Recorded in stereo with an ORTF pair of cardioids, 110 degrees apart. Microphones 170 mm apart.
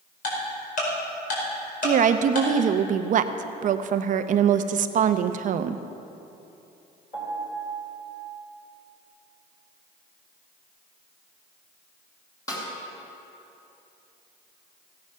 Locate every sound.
0.2 s ticking: 55° left, 4.5 m
1.8 s a woman speaking: 55° right, 0.8 m
7.1 s a piano: 30° left, 4.5 m
12.5 s a snare drum: 20° left, 4 m